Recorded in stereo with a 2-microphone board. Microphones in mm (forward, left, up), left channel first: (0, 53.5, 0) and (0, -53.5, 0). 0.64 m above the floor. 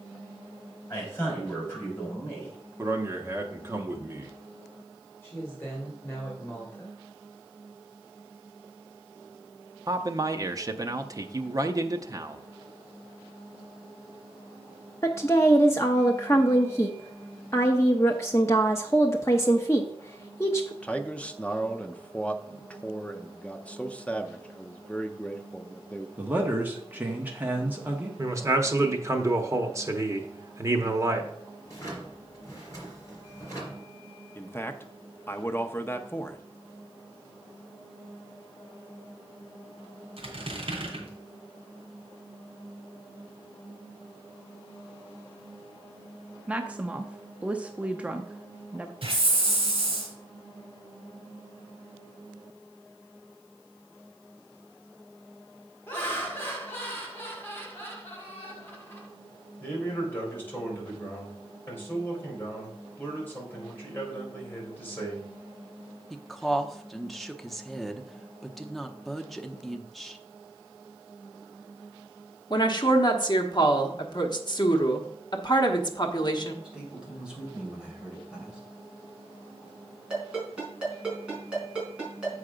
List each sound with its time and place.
0.9 s a man speaking: 20° left (ahead or behind), 5 m
2.8 s a man speaking: 25° right (ahead or behind), 1.1 m
5.2 s a man speaking: 25° left (ahead or behind), 2.5 m
9.9 s a man speaking: 35° right (ahead or behind), 0.6 m
15.0 s a woman speaking: 25° left (ahead or behind), 0.6 m
20.8 s a man speaking: 10° left (ahead or behind), 0.6 m
26.2 s a man speaking: 15° right (ahead or behind), 1.1 m
28.2 s a man speaking: 30° right (ahead or behind), 0.8 m
31.6 s a drawer: 35° left (ahead or behind), 3 m
34.4 s a man speaking: 20° left (ahead or behind), 0.6 m
40.2 s a squeak: 60° right (ahead or behind), 3 m
46.5 s a woman speaking: 15° right (ahead or behind), 0.5 m
49.0 s a hiss: 65° right (ahead or behind), 2.5 m
55.9 s laughter: 20° left (ahead or behind), 2 m
59.6 s a man speaking: 20° left (ahead or behind), 3.5 m
66.1 s a woman speaking: centre (ahead or behind), 0.7 m
72.5 s a woman speaking: 45° left (ahead or behind), 1.1 m
76.6 s a man speaking: 10° right (ahead or behind), 3 m
80.1 s a ringtone: 10° right (ahead or behind), 4.5 m